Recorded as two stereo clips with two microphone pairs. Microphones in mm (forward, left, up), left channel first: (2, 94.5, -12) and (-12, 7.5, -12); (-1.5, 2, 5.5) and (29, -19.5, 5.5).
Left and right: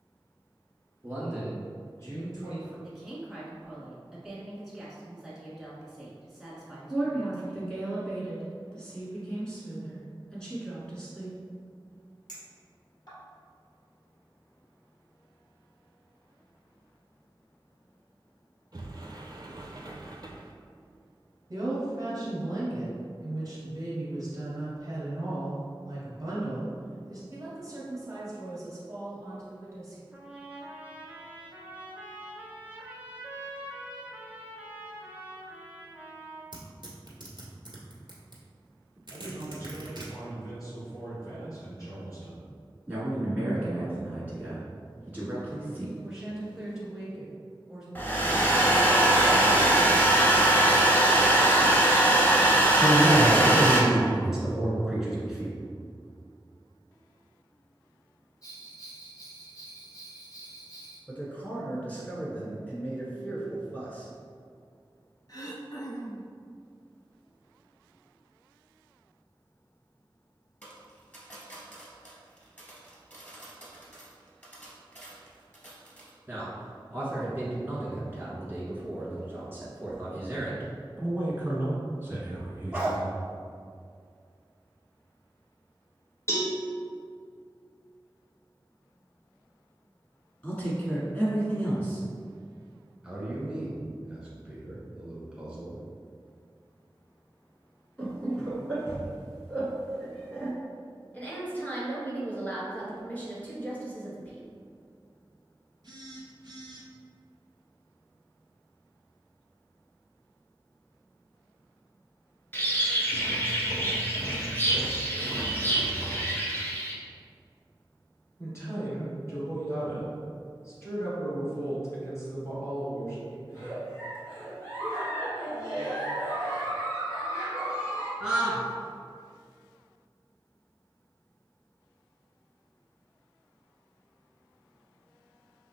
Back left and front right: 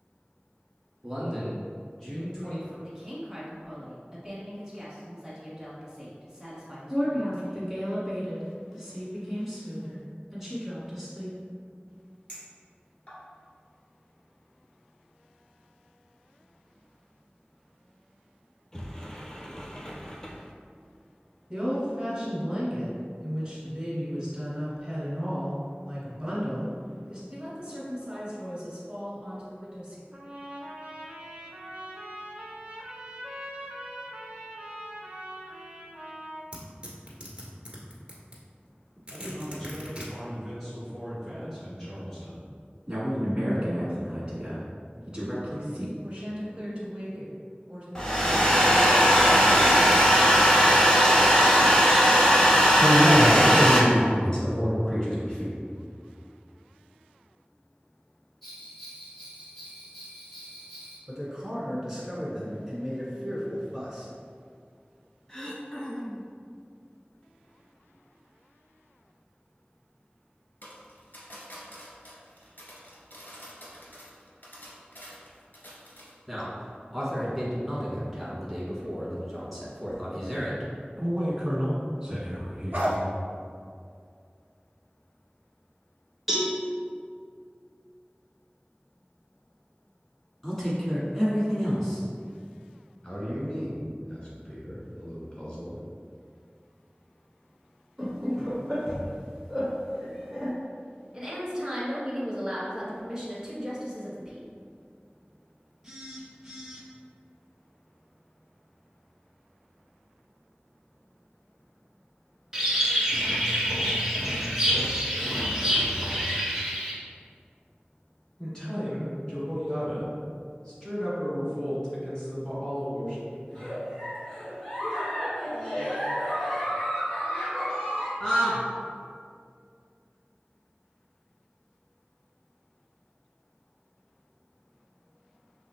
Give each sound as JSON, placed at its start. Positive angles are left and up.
{"t": 1.0, "sound": "a man speaking", "azimuth_deg": -75, "distance_m": 1.5}
{"t": 2.8, "sound": "a woman speaking", "azimuth_deg": -15, "distance_m": 1.1}
{"t": 6.9, "sound": "a woman speaking", "azimuth_deg": 25, "distance_m": 1.2}
{"t": 12.3, "sound": "a clink", "azimuth_deg": 105, "distance_m": 2.0}
{"t": 18.7, "sound": "a sliding door", "azimuth_deg": -140, "distance_m": 0.5}
{"t": 21.5, "sound": "a woman speaking", "azimuth_deg": -85, "distance_m": 1.7}
{"t": 27.3, "sound": "a woman speaking", "azimuth_deg": -75, "distance_m": 1.7}
{"t": 30.1, "sound": "a trumpet", "azimuth_deg": -35, "distance_m": 0.8}
{"t": 36.5, "sound": "tearing paper", "azimuth_deg": -85, "distance_m": 1.1}
{"t": 39.1, "sound": "a man speaking", "azimuth_deg": 80, "distance_m": 1.9}
{"t": 42.9, "sound": "a man speaking", "azimuth_deg": -55, "distance_m": 1.1}
{"t": 46.0, "sound": "a woman speaking", "azimuth_deg": -15, "distance_m": 1.2}
{"t": 48.0, "sound": "a hair dryer", "azimuth_deg": 95, "distance_m": 0.7}
{"t": 52.8, "sound": "a man speaking", "azimuth_deg": 175, "distance_m": 1.4}
{"t": 58.4, "sound": "a bell", "azimuth_deg": 65, "distance_m": 1.7}
{"t": 61.1, "sound": "a man speaking", "azimuth_deg": 30, "distance_m": 1.3}
{"t": 65.3, "sound": "throat clearing", "azimuth_deg": 75, "distance_m": 0.6}
{"t": 70.6, "sound": "a dropped coin", "azimuth_deg": 145, "distance_m": 1.2}
{"t": 76.3, "sound": "a man speaking", "azimuth_deg": -120, "distance_m": 1.3}
{"t": 81.0, "sound": "a man speaking", "azimuth_deg": -60, "distance_m": 1.1}
{"t": 82.7, "sound": "a dog barking", "azimuth_deg": -20, "distance_m": 0.8}
{"t": 86.3, "sound": "a cowbell", "azimuth_deg": 45, "distance_m": 1.3}
{"t": 90.4, "sound": "a man speaking", "azimuth_deg": 85, "distance_m": 1.2}
{"t": 93.0, "sound": "a man speaking", "azimuth_deg": 175, "distance_m": 1.3}
{"t": 98.0, "sound": "laughter", "azimuth_deg": 30, "distance_m": 1.3}
{"t": 101.1, "sound": "a woman speaking", "azimuth_deg": 25, "distance_m": 1.3}
{"t": 105.8, "sound": "a phone buzzing", "azimuth_deg": -105, "distance_m": 1.3}
{"t": 112.5, "sound": "a bird", "azimuth_deg": 35, "distance_m": 0.9}
{"t": 118.4, "sound": "a woman speaking", "azimuth_deg": 80, "distance_m": 1.9}
{"t": 123.5, "sound": "a giggle", "azimuth_deg": 90, "distance_m": 1.8}
{"t": 128.2, "sound": "a scream", "azimuth_deg": -175, "distance_m": 1.7}